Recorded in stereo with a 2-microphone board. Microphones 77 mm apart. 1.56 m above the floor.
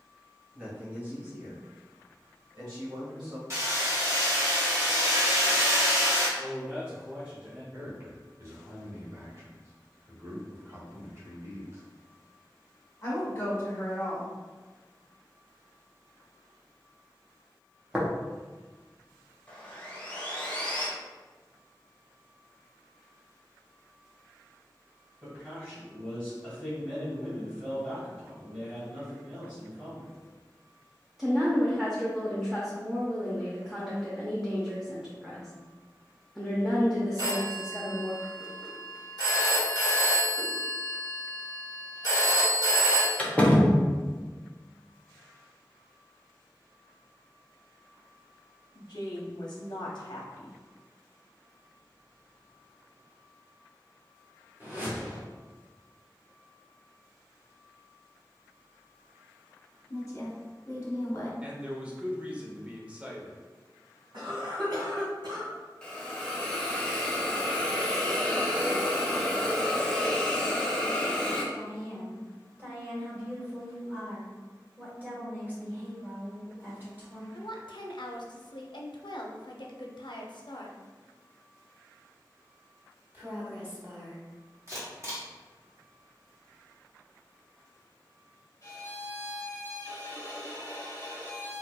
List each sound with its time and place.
0.5 s a man speaking: 20° right (ahead or behind), 1.9 m; by 3.4 s 85° right, 1.6 m
3.5 s hammering: 35° right (ahead or behind), 1.1 m
6.4 s a man speaking: 20° right (ahead or behind), 0.6 m
7.7 s a man speaking: 35° right (ahead or behind), 1.4 m
13.0 s a woman speaking: 45° left (ahead or behind), 1.0 m
17.9 s tapping: 15° right (ahead or behind), 0.7 m
19.5 s sawing: 15° left (ahead or behind), 0.7 m
25.2 s a man speaking: 10° right (ahead or behind), 1.6 m
31.2 s a woman speaking: 10° right (ahead or behind), 0.5 m
37.2 s a phone ringing: 60° right (ahead or behind), 1.6 m
43.2 s a door slam: 15° left (ahead or behind), 0.6 m
48.8 s a woman speaking: 65° left (ahead or behind), 0.5 m
54.6 s a whoosh: 25° right (ahead or behind), 1.2 m
59.9 s a woman speaking: 45° left (ahead or behind), 1.1 m
61.4 s a man speaking: 20° right (ahead or behind), 0.8 m
64.1 s a cough: 80° right, 1.6 m
65.8 s a hiss: 15° left (ahead or behind), 0.7 m
71.5 s a woman speaking: 25° right (ahead or behind), 2.0 m
77.3 s a woman speaking: 75° left (ahead or behind), 0.5 m
83.1 s a woman speaking: 25° right (ahead or behind), 1.6 m
84.7 s a camera shutter: 40° right (ahead or behind), 1.4 m
88.6 s a violin: 45° left (ahead or behind), 1.2 m